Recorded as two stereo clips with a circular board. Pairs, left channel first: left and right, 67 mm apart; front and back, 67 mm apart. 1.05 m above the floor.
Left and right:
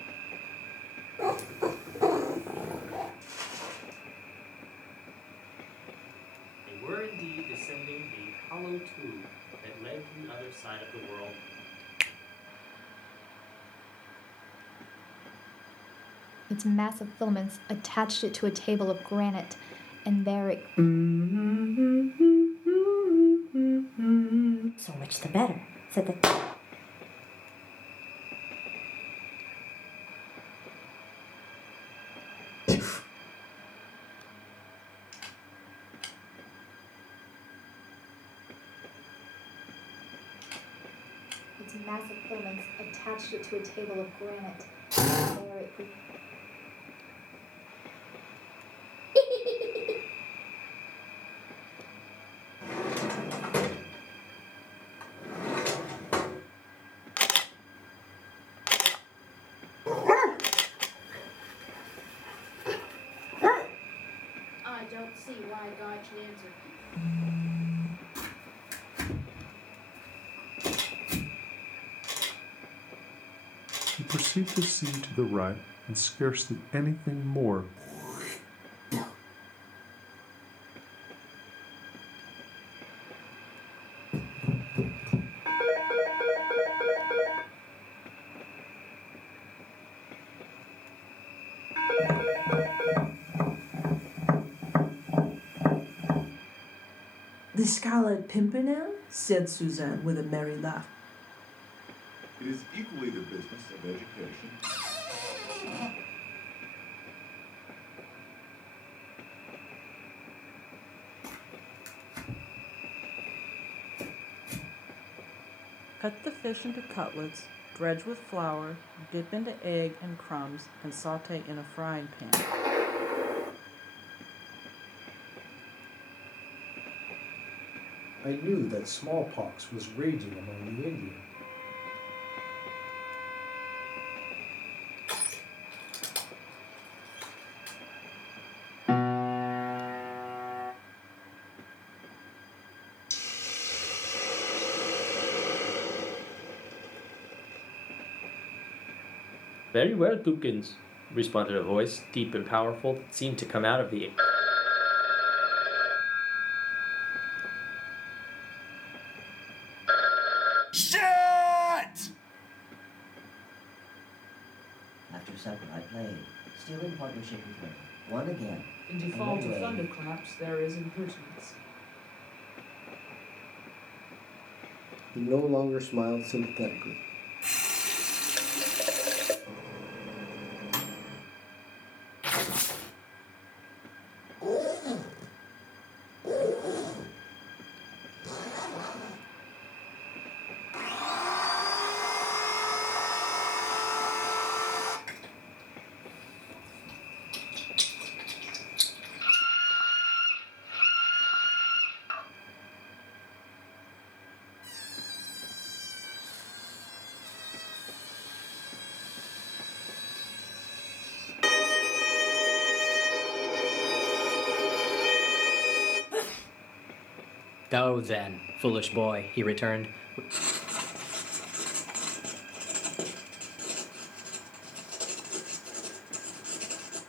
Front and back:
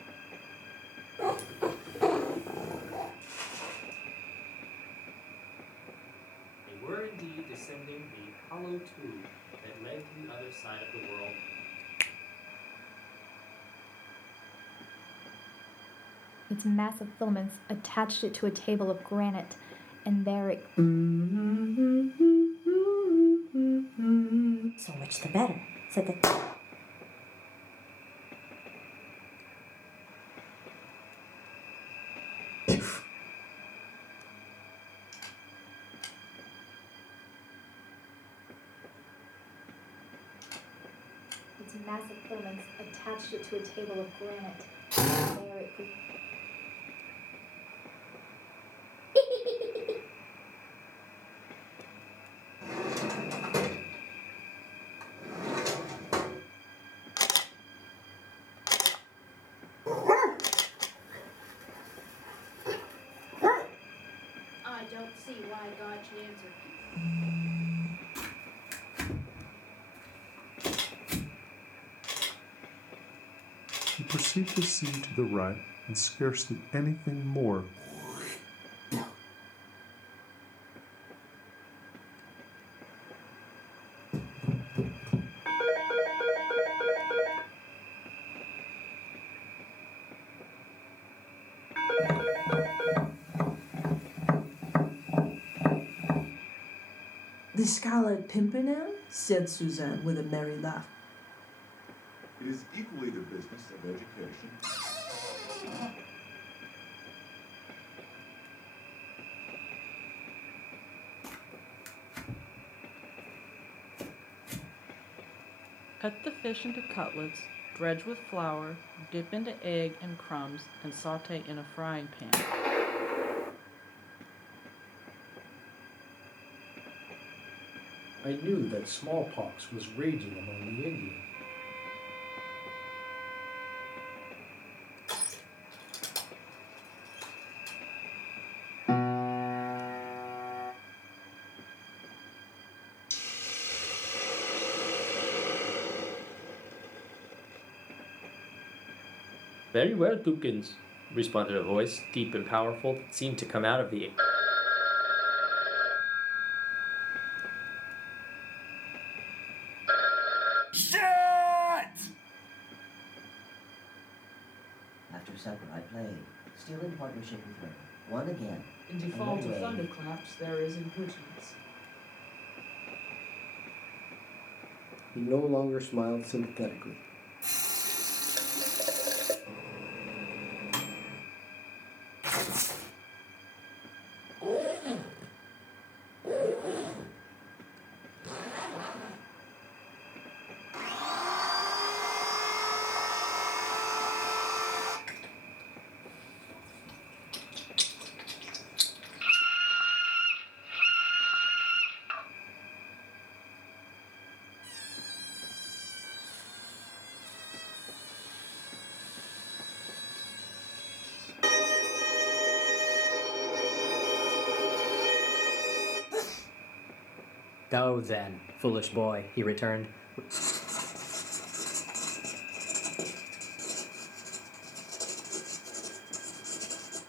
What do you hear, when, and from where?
1.2 s a cat meowing: 135° right, 1.7 m; by 3.1 s 10° right, 1.6 m
3.2 s crumpling: 55° right, 1.9 m
6.7 s a man speaking: 30° right, 3.5 m
12.0 s a finger snap: 15° right, 0.5 m
16.5 s a woman speaking: 15° left, 0.6 m
20.8 s singing: 20° right, 1.3 m
24.8 s a woman speaking: 145° left, 1.0 m
26.2 s an explosion: 20° right, 0.8 m
32.7 s breathing: 50° left, 1.0 m
35.1 s a camera shutter: 20° right, 1.8 m
41.6 s a woman speaking: 130° right, 2.5 m
44.9 s a drill: 70° right, 4.5 m
49.1 s a giggle: 130° right, 1.3 m
52.6 s a drawer: 155° left, 1.9 m
57.2 s a camera shutter: 20° left, 0.5 m
59.9 s a dog barking: 165° right, 1.3 m
64.6 s a woman speaking: 80° right, 3.5 m
66.8 s a phone buzzing: 35° left, 1.1 m
68.2 s tearing paper: 90° right, 3 m
70.6 s a camera shutter: 75° right, 2 m
74.0 s a man speaking: 35° right, 0.7 m
77.8 s throat clearing: 50° right, 4 m
84.1 s running footsteps: 150° right, 2 m; by 85.3 s 130° right, 1.6 m
85.5 s a phone ringing: 75° right, 2.5 m
92.0 s tapping: 95° right, 1.1 m
97.5 s a woman speaking: 40° right, 1.1 m
102.4 s a man speaking: 40° right, 1.6 m
104.6 s a cupboard door: 160° right, 1.4 m
111.2 s tearing paper: 85° right, 1.7 m
116.0 s a woman speaking: 65° right, 0.7 m
122.3 s a gunshot: 75° right, 1.5 m
128.2 s a man speaking: 115° right, 1.7 m
131.3 s a trumpet: 90° right, 2.5 m
135.1 s crushing: 25° right, 4 m
138.9 s a piano: 20° right, 1.5 m
143.1 s a hiss: 45° left, 1.0 m
149.7 s a man speaking: 125° left, 0.7 m
154.2 s a phone ringing: 170° right, 2.5 m
160.7 s a shout: 170° right, 0.6 m
165.1 s a man speaking: 70° right, 4.5 m
168.9 s a woman speaking: 40° right, 3.5 m
175.2 s a man speaking: 55° right, 1.2 m
177.4 s a running tap: 170° right, 0.6 m
179.5 s a microwave: 130° right, 1.4 m
182.2 s tearing paper: 150° left, 1.0 m
184.4 s a zipper: 110° left, 0.6 m
190.7 s a blender: 140° left, 1.1 m
195.1 s chewing: 75° right, 3 m
199.2 s a scream: 105° left, 1.4 m
204.6 s a squeak: 130° right, 1.0 m
211.4 s a violin: straight behind, 1.1 m
216.1 s a sneeze: 30° left, 0.7 m
217.7 s a man speaking: 5° right, 0.8 m
220.3 s writing: 20° right, 0.9 m